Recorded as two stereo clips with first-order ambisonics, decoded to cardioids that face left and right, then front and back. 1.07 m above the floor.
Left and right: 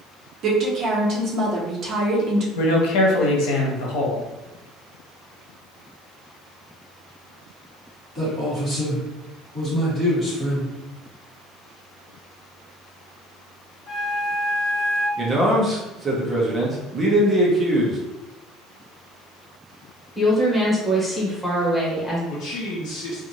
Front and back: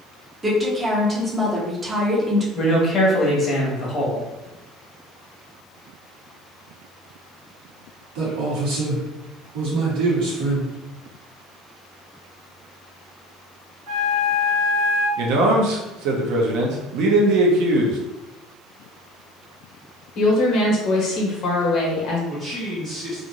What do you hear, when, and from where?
0.4 s a woman speaking: 110° right, 0.6 m
2.6 s a man speaking: 70° left, 0.9 m
8.2 s a man speaking: straight behind, 1.6 m
13.9 s a flute: straight behind, 1.7 m
15.2 s a man speaking: 165° right, 0.7 m
20.1 s a woman speaking: 5° left, 0.9 m
22.3 s a man speaking: 110° left, 0.7 m